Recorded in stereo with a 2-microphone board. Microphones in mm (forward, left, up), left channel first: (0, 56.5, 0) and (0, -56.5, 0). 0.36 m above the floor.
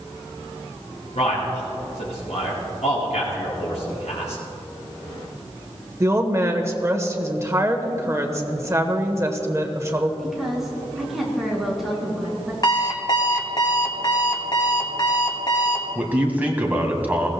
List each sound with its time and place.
1.1 s a man speaking: 75° left (ahead or behind), 4.5 m
6.0 s a woman speaking: 25° right (ahead or behind), 1.2 m
10.2 s a woman speaking: 5° right (ahead or behind), 3.5 m
12.6 s an alarm clock: 40° left (ahead or behind), 1.5 m
15.9 s a man speaking: 15° right (ahead or behind), 2 m